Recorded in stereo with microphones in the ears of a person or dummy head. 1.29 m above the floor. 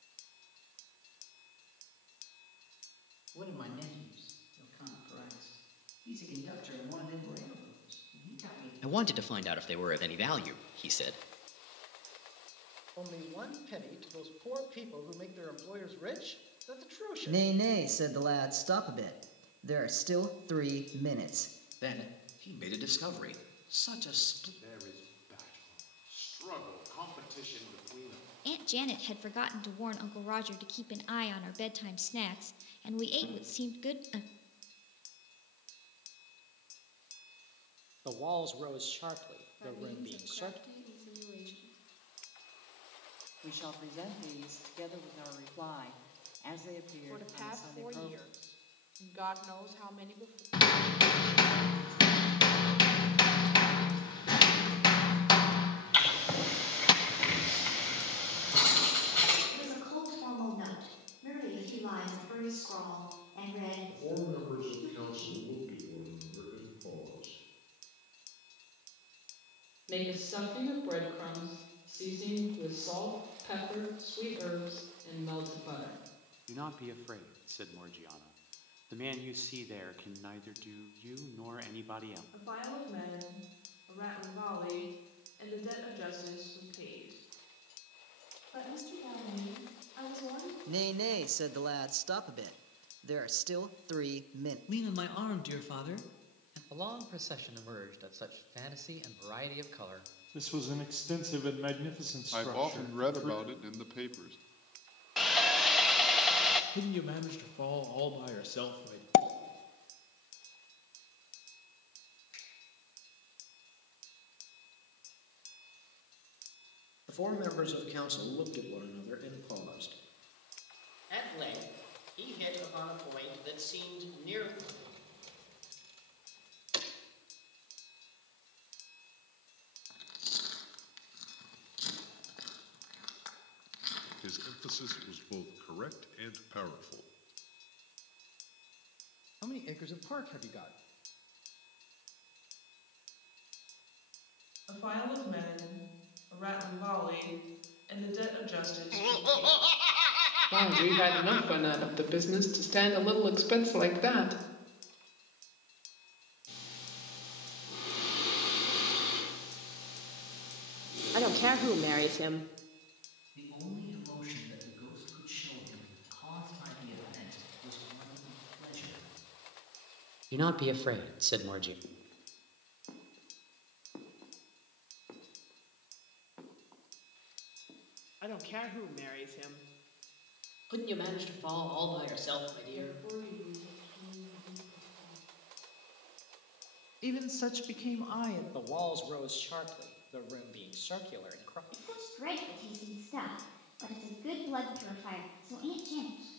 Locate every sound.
3.3 s a man speaking: 20° left (ahead or behind), 4 m; by 8.7 s 65° left (ahead or behind), 10.5 m
8.8 s a man speaking: 40° left (ahead or behind), 0.9 m
13.0 s a man speaking: centre (ahead or behind), 1.8 m
17.3 s a man speaking: 70° right (ahead or behind), 0.7 m
21.8 s a man speaking: 70° left (ahead or behind), 1.9 m
24.6 s a man speaking: 10° left (ahead or behind), 2.5 m
28.4 s a woman speaking: 40° left (ahead or behind), 0.8 m
33.2 s a guitar: 70° left (ahead or behind), 9 m
38.0 s a man speaking: 35° right (ahead or behind), 0.7 m
39.6 s a woman speaking: 65° left (ahead or behind), 2.5 m
43.4 s a woman speaking: 15° left (ahead or behind), 1.8 m
47.1 s a woman speaking: 5° right (ahead or behind), 1.5 m
50.5 s hammering: 25° left (ahead or behind), 1.2 m
55.9 s writing: 10° left (ahead or behind), 4.5 m
59.5 s a woman speaking: 75° left (ahead or behind), 4.5 m
63.9 s a man speaking: 55° left (ahead or behind), 4.5 m
69.9 s a woman speaking: 15° left (ahead or behind), 4 m
76.5 s a man speaking: 10° right (ahead or behind), 1.0 m
82.3 s a woman speaking: 80° left, 3 m
88.5 s a woman speaking: 80° left, 8.5 m
90.7 s a man speaking: 85° right, 0.6 m
94.7 s a man speaking: 70° left (ahead or behind), 1.4 m
96.7 s a man speaking: 20° right (ahead or behind), 1.0 m
100.3 s a man speaking: 5° right (ahead or behind), 1.1 m
102.3 s a man speaking: centre (ahead or behind), 0.8 m
105.2 s sawing: centre (ahead or behind), 1.1 m
106.7 s a man speaking: 55° left (ahead or behind), 1.0 m
109.1 s a pop: 45° left (ahead or behind), 0.7 m
112.3 s a finger snap: 85° left, 8.5 m
117.1 s a man speaking: 75° left (ahead or behind), 2.5 m
121.1 s a man speaking: 55° left (ahead or behind), 4.5 m
124.6 s keys jangling: 25° right (ahead or behind), 1.1 m
129.9 s chewing: 75° left (ahead or behind), 1.9 m
134.2 s a man speaking: 70° left (ahead or behind), 1.1 m
139.4 s a man speaking: 30° left (ahead or behind), 0.9 m
144.7 s a woman speaking: 75° left (ahead or behind), 6 m
148.9 s laughter: 70° left (ahead or behind), 1.1 m
150.5 s a woman speaking: 10° left (ahead or behind), 2.5 m
156.5 s breathing: 65° left (ahead or behind), 10 m
161.1 s a woman speaking: 20° right (ahead or behind), 0.7 m
163.3 s a man speaking: 65° left (ahead or behind), 9 m
170.3 s a man speaking: 25° right (ahead or behind), 0.9 m
171.8 s footsteps: 55° left (ahead or behind), 3 m; by 177.8 s 10° right (ahead or behind), 5 m
178.2 s a woman speaking: 45° left (ahead or behind), 1.9 m
180.7 s a man speaking: 30° left (ahead or behind), 3.5 m
182.7 s a woman speaking: 50° left (ahead or behind), 4.5 m
187.0 s a woman speaking: 50° left (ahead or behind), 1.7 m
188.5 s a man speaking: 40° left (ahead or behind), 1.5 m
191.7 s a woman speaking: 15° left (ahead or behind), 2.5 m